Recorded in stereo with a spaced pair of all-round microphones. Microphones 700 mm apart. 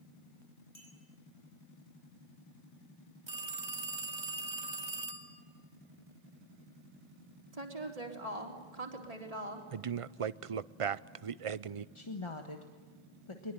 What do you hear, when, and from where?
0.8 s a clink: 55° left (ahead or behind), 9 m
3.3 s a phone ringing: 75° right (ahead or behind), 2 m
7.5 s a woman speaking: 60° right (ahead or behind), 4 m
9.7 s a man speaking: 50° right (ahead or behind), 0.6 m
11.9 s a woman speaking: 45° left (ahead or behind), 1.5 m